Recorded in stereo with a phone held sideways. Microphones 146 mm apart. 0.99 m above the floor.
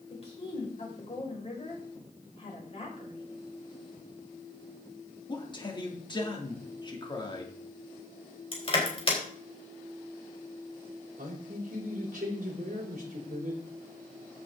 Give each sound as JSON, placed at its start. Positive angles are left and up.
{"t": 0.1, "sound": "a woman speaking", "side_deg": 45, "distance_m": 5.0}
{"t": 5.3, "sound": "a man speaking", "side_deg": 30, "distance_m": 2.5}
{"t": 8.5, "sound": "crushing", "side_deg": 40, "distance_m": 3.5}
{"t": 11.2, "sound": "a man speaking", "side_deg": -60, "distance_m": 3.0}